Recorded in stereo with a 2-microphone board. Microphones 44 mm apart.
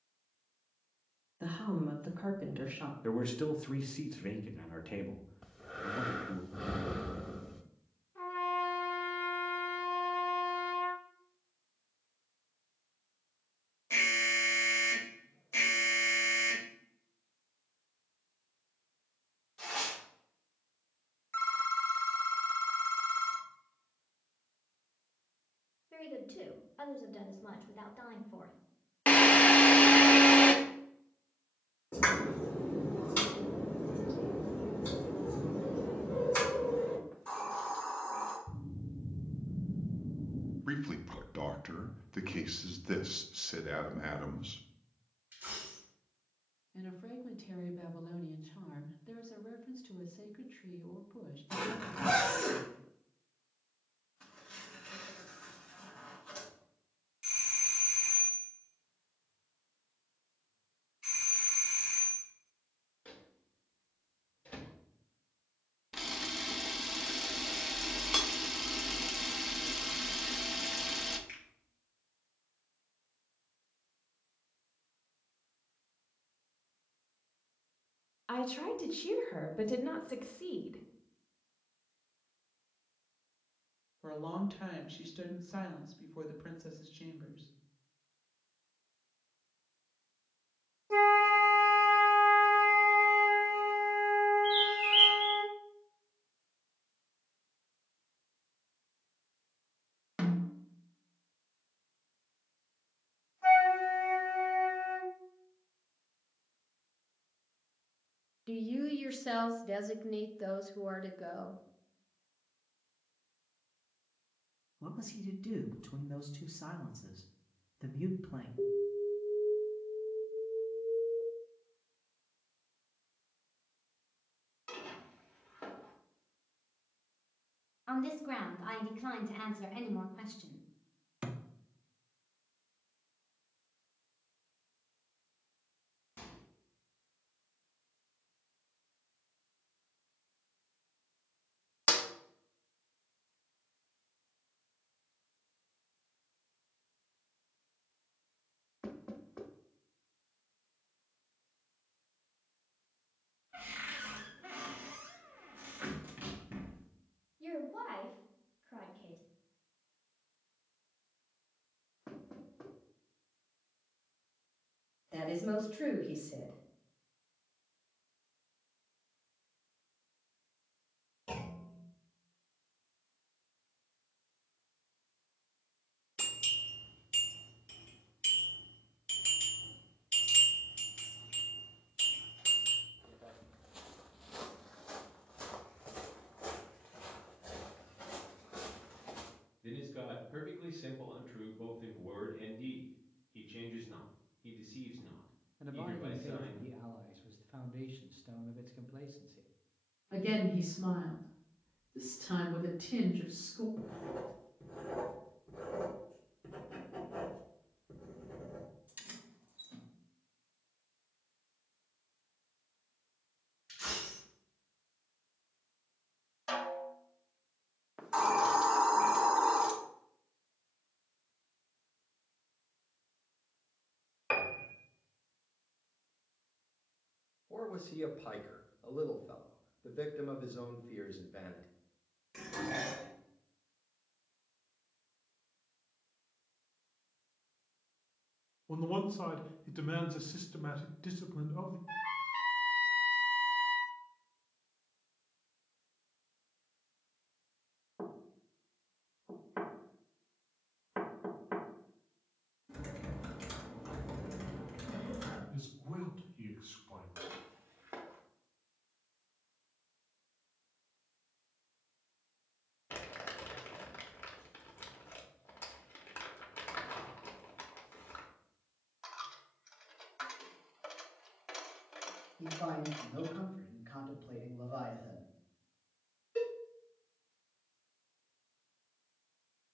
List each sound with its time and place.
1.4 s a woman speaking: 35° right (ahead or behind), 0.9 m
3.0 s a man speaking: 20° left (ahead or behind), 0.6 m
5.4 s breathing: 5° left (ahead or behind), 0.6 m
8.2 s a trumpet: 60° left (ahead or behind), 0.7 m
13.9 s an alarm: 75° left (ahead or behind), 0.7 m
19.6 s tearing paper: 10° left (ahead or behind), 1.7 m
21.3 s a phone ringing: 70° left (ahead or behind), 0.6 m
25.9 s a woman speaking: 45° left (ahead or behind), 0.9 m
29.1 s a drill: 35° left (ahead or behind), 0.5 m
31.9 s a pop: 40° left (ahead or behind), 1.6 m
37.1 s a hiss: 25° left (ahead or behind), 1.5 m
38.5 s a whoosh: 25° left (ahead or behind), 0.8 m
40.7 s a man speaking: 15° right (ahead or behind), 0.5 m
45.3 s a dropped coin: 45° right (ahead or behind), 1.5 m
46.7 s a woman speaking: 30° left (ahead or behind), 0.7 m
51.5 s a zipper: 20° left (ahead or behind), 1.1 m
57.2 s a doorbell: 15° right (ahead or behind), 1.5 m
63.0 s a microwave: 35° left (ahead or behind), 0.8 m
65.9 s a camera shutter: centre (ahead or behind), 0.5 m
71.3 s a finger snap: 25° right (ahead or behind), 1.2 m
78.3 s a woman speaking: 30° left (ahead or behind), 0.7 m
84.0 s a woman speaking: 5° right (ahead or behind), 1.0 m
90.9 s a flute: 70° right (ahead or behind), 0.8 m
94.4 s a bird: centre (ahead or behind), 2.5 m
100.2 s a snare drum: 20° right (ahead or behind), 0.9 m
103.4 s a flute: 55° left (ahead or behind), 2 m
108.5 s a woman speaking: 5° left (ahead or behind), 0.6 m
114.8 s a man speaking: 5° left (ahead or behind), 0.6 m
118.6 s an alarm: 30° left (ahead or behind), 1.3 m
124.7 s dishes clattering: 25° left (ahead or behind), 1.6 m
127.9 s a woman speaking: 20° left (ahead or behind), 0.9 m
131.2 s a thud: 25° right (ahead or behind), 0.5 m
136.2 s a microwave: 50° left (ahead or behind), 1.8 m
141.9 s a snare drum: 40° left (ahead or behind), 0.6 m
148.8 s knocking: 20° left (ahead or behind), 0.7 m
153.5 s a cupboard door: 45° right (ahead or behind), 0.7 m
157.4 s a woman speaking: 15° right (ahead or behind), 1.2 m
162.1 s knocking: 5° left (ahead or behind), 1.2 m
165.1 s a woman speaking: 20° right (ahead or behind), 2.0 m
171.3 s a clunk: 25° left (ahead or behind), 1.1 m
176.2 s a bell: 25° left (ahead or behind), 2 m
182.9 s footsteps: 35° right (ahead or behind), 0.9 m; by 189.4 s 40° left (ahead or behind), 3.5 m
189.6 s a man speaking: 20° right (ahead or behind), 1.0 m
195.6 s a man speaking: 35° right (ahead or behind), 0.6 m
200.1 s a woman speaking: 40° right (ahead or behind), 1.2 m
203.8 s writing: 30° left (ahead or behind), 1.8 m
208.9 s keys jangling: 40° right (ahead or behind), 0.7 m
213.7 s a dropped coin: 5° left (ahead or behind), 2.5 m
216.5 s a snare drum: 10° left (ahead or behind), 2 m
218.0 s a hiss: 20° right (ahead or behind), 0.9 m
224.3 s a piano: 25° left (ahead or behind), 0.8 m
227.5 s a man speaking: 40° left (ahead or behind), 0.8 m
232.3 s dishes clattering: 5° right (ahead or behind), 2.0 m
238.7 s a man speaking: 30° left (ahead or behind), 0.7 m
241.9 s a trumpet: 35° left (ahead or behind), 1.9 m
248.0 s knocking: 35° right (ahead or behind), 0.7 m
252.7 s typing on a keyboard: 5° right (ahead or behind), 1.8 m
255.5 s a man speaking: 35° right (ahead or behind), 1.8 m
257.2 s dishes clattering: 75° right (ahead or behind), 0.9 m
262.9 s crumpling: 55° left (ahead or behind), 0.7 m
269.0 s a dropped coin: 10° right (ahead or behind), 0.8 m
272.4 s a man speaking: 60° right (ahead or behind), 1.3 m
276.4 s a cowbell: 45° left (ahead or behind), 2.5 m